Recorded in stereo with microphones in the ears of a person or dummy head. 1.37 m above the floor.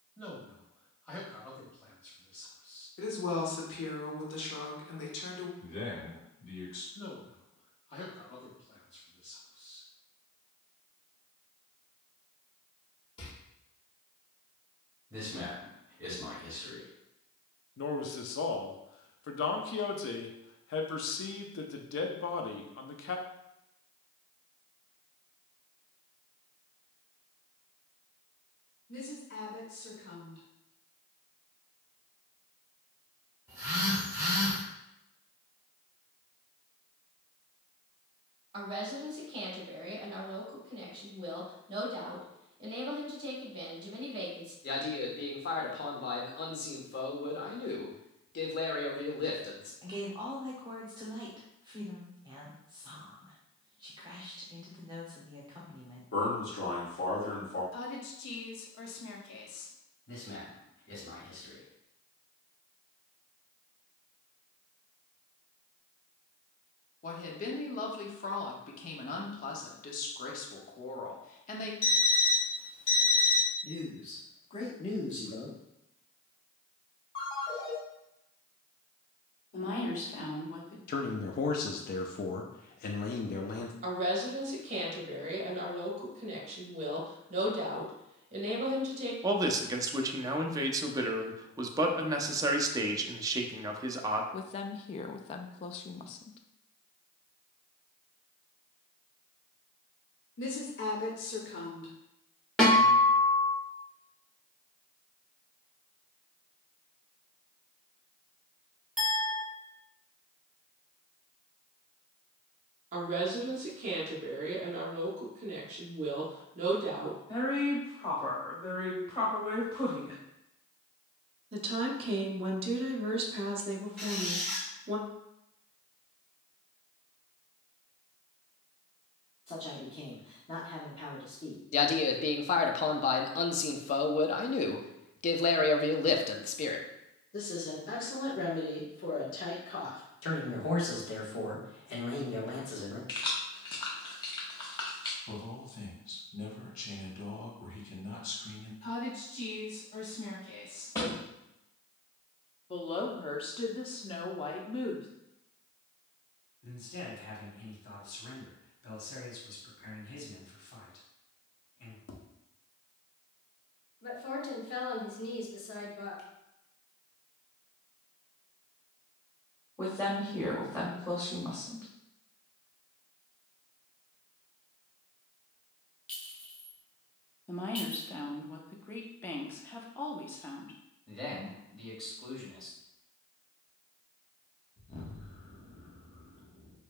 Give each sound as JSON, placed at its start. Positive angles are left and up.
{"t": 0.2, "sound": "a man speaking", "side_deg": 10, "distance_m": 1.1}
{"t": 3.0, "sound": "a woman speaking", "side_deg": 80, "distance_m": 1.2}
{"t": 5.6, "sound": "a man speaking", "side_deg": 55, "distance_m": 1.9}
{"t": 7.0, "sound": "a man speaking", "side_deg": 40, "distance_m": 1.0}
{"t": 13.2, "sound": "a door slam", "side_deg": 35, "distance_m": 1.8}
{"t": 15.1, "sound": "a man speaking", "side_deg": -15, "distance_m": 1.9}
{"t": 17.8, "sound": "a man speaking", "side_deg": 75, "distance_m": 0.7}
{"t": 28.9, "sound": "a woman speaking", "side_deg": 80, "distance_m": 2.0}
{"t": 33.5, "sound": "a phone buzzing", "side_deg": -20, "distance_m": 0.7}
{"t": 38.5, "sound": "a woman speaking", "side_deg": -35, "distance_m": 1.8}
{"t": 44.6, "sound": "a man speaking", "side_deg": 60, "distance_m": 1.0}
{"t": 49.8, "sound": "a woman speaking", "side_deg": -20, "distance_m": 0.6}
{"t": 56.1, "sound": "a man speaking", "side_deg": 65, "distance_m": 1.2}
{"t": 57.7, "sound": "a woman speaking", "side_deg": 80, "distance_m": 0.9}
{"t": 60.1, "sound": "a man speaking", "side_deg": 80, "distance_m": 2.0}
{"t": 67.0, "sound": "a woman speaking", "side_deg": 50, "distance_m": 1.1}
{"t": 71.8, "sound": "an alarm clock", "side_deg": 60, "distance_m": 1.1}
{"t": 73.6, "sound": "a man speaking", "side_deg": 40, "distance_m": 1.1}
{"t": 77.2, "sound": "a ringtone", "side_deg": 35, "distance_m": 1.3}
{"t": 79.5, "sound": "a woman speaking", "side_deg": 55, "distance_m": 1.4}
{"t": 80.9, "sound": "a man speaking", "side_deg": 55, "distance_m": 0.5}
{"t": 83.8, "sound": "a woman speaking", "side_deg": -45, "distance_m": 1.5}
{"t": 89.2, "sound": "a man speaking", "side_deg": -25, "distance_m": 0.5}
{"t": 94.3, "sound": "a woman speaking", "side_deg": 40, "distance_m": 0.5}
{"t": 100.4, "sound": "a woman speaking", "side_deg": 60, "distance_m": 0.7}
{"t": 102.6, "sound": "a guitar", "side_deg": 5, "distance_m": 0.7}
{"t": 109.0, "sound": "a clink", "side_deg": -5, "distance_m": 1.7}
{"t": 112.9, "sound": "a woman speaking", "side_deg": -45, "distance_m": 0.6}
{"t": 117.3, "sound": "a woman speaking", "side_deg": 25, "distance_m": 1.5}
{"t": 121.5, "sound": "a woman speaking", "side_deg": -35, "distance_m": 0.6}
{"t": 124.0, "sound": "a squeak", "side_deg": 5, "distance_m": 1.0}
{"t": 129.5, "sound": "a man speaking", "side_deg": 40, "distance_m": 0.9}
{"t": 131.7, "sound": "a man speaking", "side_deg": 45, "distance_m": 0.6}
{"t": 137.3, "sound": "a woman speaking", "side_deg": 55, "distance_m": 1.2}
{"t": 140.2, "sound": "a man speaking", "side_deg": 85, "distance_m": 1.3}
{"t": 143.1, "sound": "keys jangling", "side_deg": 25, "distance_m": 0.6}
{"t": 145.3, "sound": "a man speaking", "side_deg": 45, "distance_m": 1.9}
{"t": 148.8, "sound": "a woman speaking", "side_deg": 45, "distance_m": 1.5}
{"t": 150.9, "sound": "a thud", "side_deg": 20, "distance_m": 1.3}
{"t": 152.7, "sound": "a woman speaking", "side_deg": 30, "distance_m": 0.5}
{"t": 156.6, "sound": "a man speaking", "side_deg": 60, "distance_m": 1.9}
{"t": 162.1, "sound": "tapping", "side_deg": 80, "distance_m": 0.7}
{"t": 164.0, "sound": "a woman speaking", "side_deg": 55, "distance_m": 1.5}
{"t": 169.8, "sound": "a woman speaking", "side_deg": 15, "distance_m": 1.1}
{"t": 176.1, "sound": "a clink", "side_deg": 10, "distance_m": 0.9}
{"t": 177.5, "sound": "a woman speaking", "side_deg": 10, "distance_m": 0.8}
{"t": 181.1, "sound": "a man speaking", "side_deg": 0, "distance_m": 1.8}
{"t": 184.8, "sound": "an explosion", "side_deg": 35, "distance_m": 1.1}